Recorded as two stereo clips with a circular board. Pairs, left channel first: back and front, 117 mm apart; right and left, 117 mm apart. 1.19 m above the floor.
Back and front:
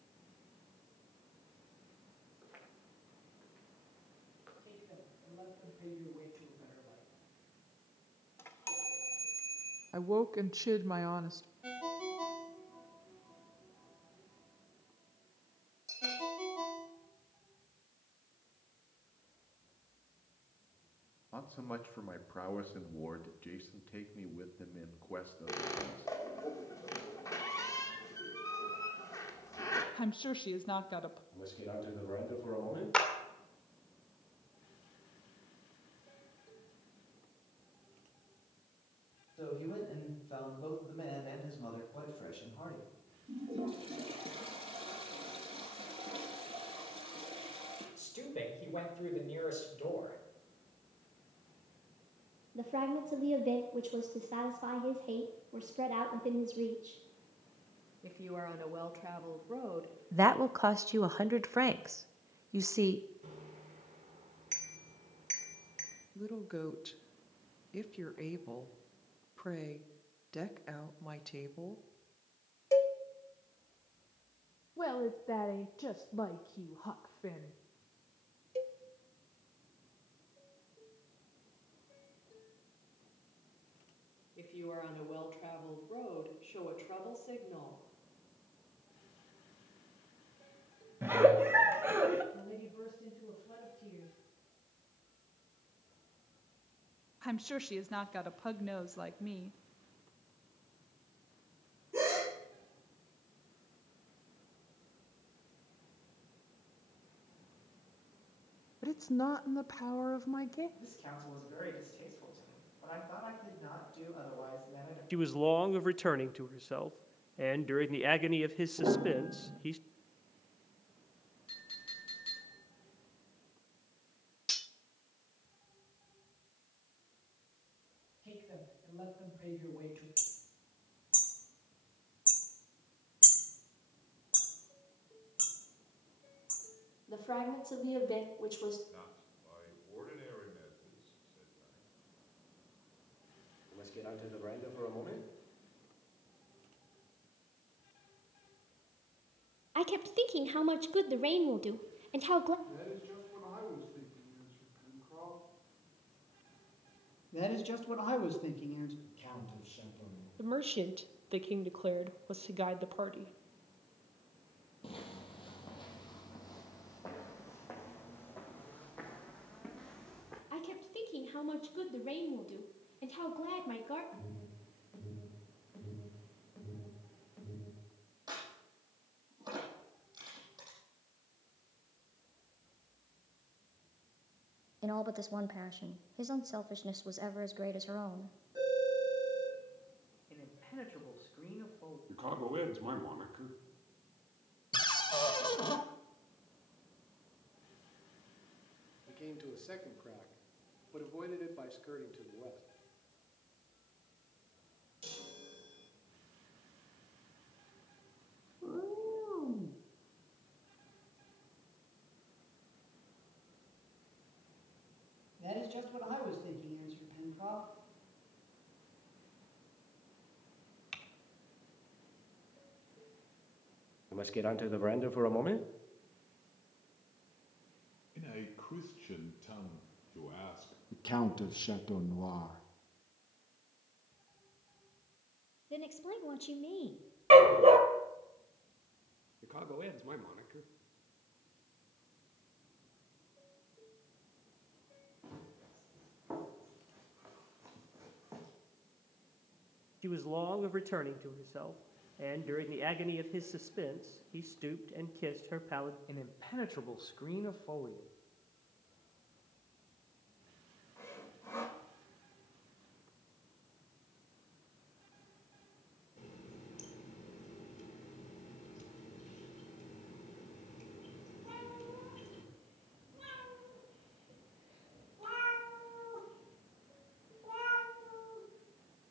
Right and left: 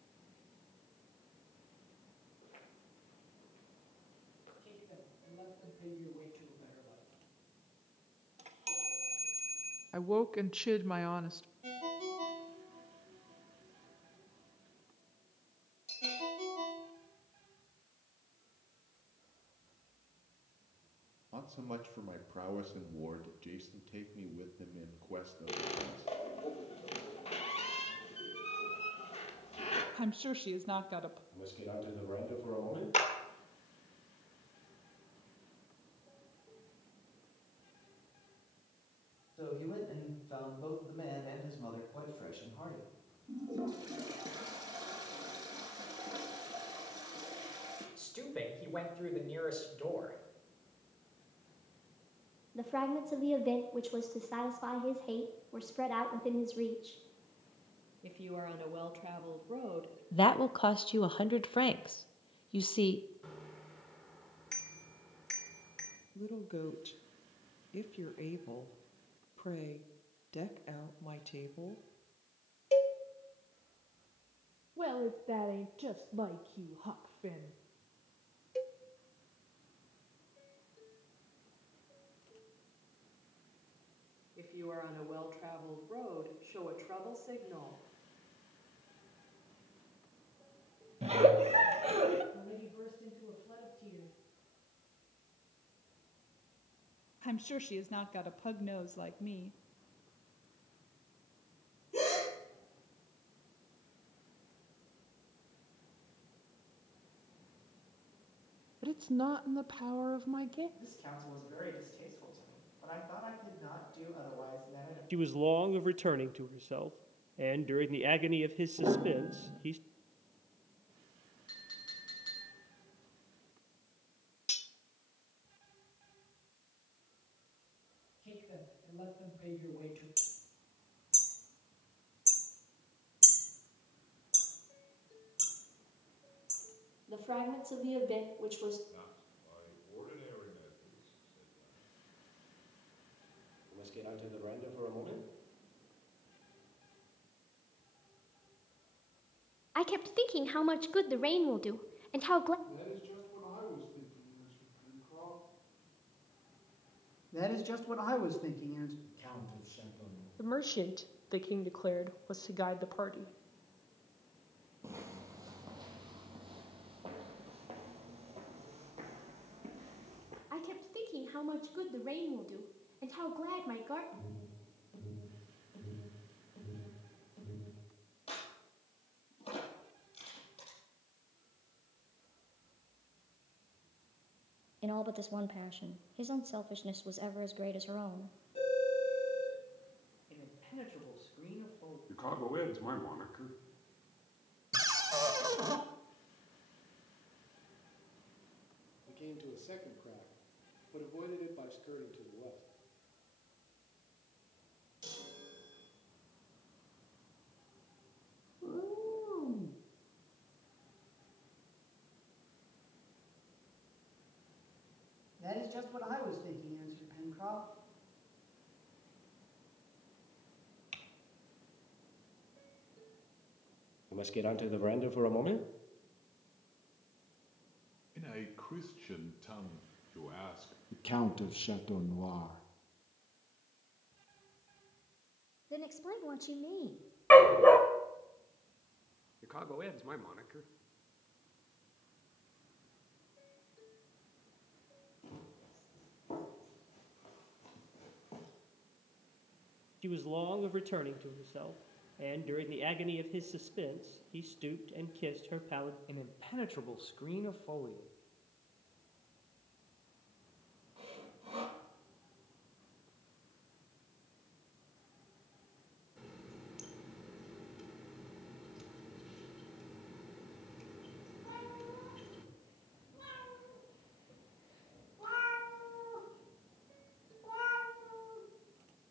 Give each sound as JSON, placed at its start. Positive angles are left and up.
{"t": 2.4, "sound": "footsteps", "azimuth_deg": -80, "distance_m": 9.0}
{"t": 4.6, "sound": "a man speaking", "azimuth_deg": -65, "distance_m": 9.5}
{"t": 8.4, "sound": "a chime", "azimuth_deg": 110, "distance_m": 1.2}
{"t": 9.9, "sound": "a woman speaking", "azimuth_deg": 10, "distance_m": 0.6}
{"t": 11.6, "sound": "a ringtone", "azimuth_deg": 80, "distance_m": 1.6}
{"t": 15.9, "sound": "a bell", "azimuth_deg": -65, "distance_m": 3.0}
{"t": 21.3, "sound": "a man speaking", "azimuth_deg": 105, "distance_m": 1.7}
{"t": 25.5, "sound": "a squeak", "azimuth_deg": -115, "distance_m": 1.9}
{"t": 29.9, "sound": "a woman speaking", "azimuth_deg": 130, "distance_m": 0.9}
{"t": 31.3, "sound": "a man speaking", "azimuth_deg": -125, "distance_m": 6.0}
{"t": 32.9, "sound": "a clap", "azimuth_deg": -100, "distance_m": 3.0}
{"t": 39.4, "sound": "a man speaking", "azimuth_deg": -135, "distance_m": 6.5}
{"t": 43.3, "sound": "a toilet flushing", "azimuth_deg": 35, "distance_m": 4.0}
{"t": 48.0, "sound": "a man speaking", "azimuth_deg": -170, "distance_m": 5.0}
{"t": 52.5, "sound": "a woman speaking", "azimuth_deg": 0, "distance_m": 1.5}
{"t": 58.0, "sound": "a woman speaking", "azimuth_deg": 65, "distance_m": 1.6}
{"t": 60.1, "sound": "a woman speaking", "azimuth_deg": -60, "distance_m": 0.7}
{"t": 63.2, "sound": "a bicycle bell", "azimuth_deg": -5, "distance_m": 2.5}
{"t": 66.2, "sound": "a woman speaking", "azimuth_deg": -95, "distance_m": 1.1}
{"t": 72.7, "sound": "a cowbell", "azimuth_deg": -115, "distance_m": 1.6}
{"t": 74.8, "sound": "a woman speaking", "azimuth_deg": 120, "distance_m": 0.8}
{"t": 78.5, "sound": "a cowbell", "azimuth_deg": -5, "distance_m": 1.3}
{"t": 84.4, "sound": "a woman speaking", "azimuth_deg": 155, "distance_m": 3.5}
{"t": 91.0, "sound": "a giggle", "azimuth_deg": 70, "distance_m": 1.4}
{"t": 92.3, "sound": "a woman speaking", "azimuth_deg": -140, "distance_m": 8.0}
{"t": 97.2, "sound": "a woman speaking", "azimuth_deg": -90, "distance_m": 0.6}
{"t": 101.9, "sound": "a gasp", "azimuth_deg": -70, "distance_m": 6.5}
{"t": 108.8, "sound": "a woman speaking", "azimuth_deg": 125, "distance_m": 0.6}
{"t": 110.8, "sound": "a man speaking", "azimuth_deg": -135, "distance_m": 9.0}
{"t": 115.1, "sound": "a man speaking", "azimuth_deg": 90, "distance_m": 0.5}
{"t": 118.8, "sound": "a piano", "azimuth_deg": 45, "distance_m": 1.7}
{"t": 121.5, "sound": "a clink", "azimuth_deg": -140, "distance_m": 7.5}
{"t": 124.5, "sound": "cutlery clinking", "azimuth_deg": -90, "distance_m": 0.6}
{"t": 128.2, "sound": "a man speaking", "azimuth_deg": -75, "distance_m": 9.5}
{"t": 130.2, "sound": "hammering", "azimuth_deg": 105, "distance_m": 3.0}
{"t": 137.1, "sound": "a woman speaking", "azimuth_deg": 125, "distance_m": 2.5}
{"t": 138.9, "sound": "a man speaking", "azimuth_deg": -95, "distance_m": 6.0}
{"t": 143.7, "sound": "a man speaking", "azimuth_deg": 115, "distance_m": 3.5}
{"t": 149.8, "sound": "a woman speaking", "azimuth_deg": -10, "distance_m": 1.0}
{"t": 152.7, "sound": "a man speaking", "azimuth_deg": -75, "distance_m": 4.5}
{"t": 157.3, "sound": "a man speaking", "azimuth_deg": -155, "distance_m": 2.0}
{"t": 159.0, "sound": "a man speaking", "azimuth_deg": -150, "distance_m": 6.5}
{"t": 160.4, "sound": "a woman speaking", "azimuth_deg": -35, "distance_m": 1.0}
{"t": 164.8, "sound": "footsteps", "azimuth_deg": 155, "distance_m": 2.0}
{"t": 170.5, "sound": "a woman speaking", "azimuth_deg": 155, "distance_m": 1.9}
{"t": 174.1, "sound": "an alarm", "azimuth_deg": -105, "distance_m": 7.0}
{"t": 178.3, "sound": "a crack", "azimuth_deg": -60, "distance_m": 8.5}
{"t": 184.8, "sound": "a woman speaking", "azimuth_deg": 60, "distance_m": 1.2}
{"t": 188.6, "sound": "a phone ringing", "azimuth_deg": -60, "distance_m": 8.0}
{"t": 190.3, "sound": "a man speaking", "azimuth_deg": -105, "distance_m": 2.5}
{"t": 192.1, "sound": "a man speaking", "azimuth_deg": -35, "distance_m": 2.0}
{"t": 194.7, "sound": "a cupboard door", "azimuth_deg": 140, "distance_m": 1.4}
{"t": 199.1, "sound": "a man speaking", "azimuth_deg": -95, "distance_m": 3.0}
{"t": 205.0, "sound": "a chime", "azimuth_deg": 40, "distance_m": 2.5}
{"t": 208.6, "sound": "a cat meowing", "azimuth_deg": -85, "distance_m": 1.4}
{"t": 215.4, "sound": "a man speaking", "azimuth_deg": 25, "distance_m": 5.5}
{"t": 220.9, "sound": "typing on a keyboard", "azimuth_deg": 95, "distance_m": 1.6}
{"t": 224.1, "sound": "a man speaking", "azimuth_deg": -105, "distance_m": 1.1}
{"t": 228.2, "sound": "a man speaking", "azimuth_deg": -175, "distance_m": 1.3}
{"t": 230.9, "sound": "a man speaking", "azimuth_deg": -130, "distance_m": 1.2}
{"t": 235.7, "sound": "a woman speaking", "azimuth_deg": -150, "distance_m": 1.4}
{"t": 237.3, "sound": "a dog barking", "azimuth_deg": -15, "distance_m": 1.8}
{"t": 239.4, "sound": "a man speaking", "azimuth_deg": 10, "distance_m": 1.1}
{"t": 245.2, "sound": "running footsteps", "azimuth_deg": -80, "distance_m": 5.5}
{"t": 250.0, "sound": "a man speaking", "azimuth_deg": 65, "distance_m": 0.9}
{"t": 256.1, "sound": "a man speaking", "azimuth_deg": -125, "distance_m": 1.3}
{"t": 261.0, "sound": "sawing", "azimuth_deg": 115, "distance_m": 1.6}
{"t": 266.2, "sound": "a running tap", "azimuth_deg": 175, "distance_m": 2.5}
{"t": 271.4, "sound": "a cat meowing", "azimuth_deg": -35, "distance_m": 7.5}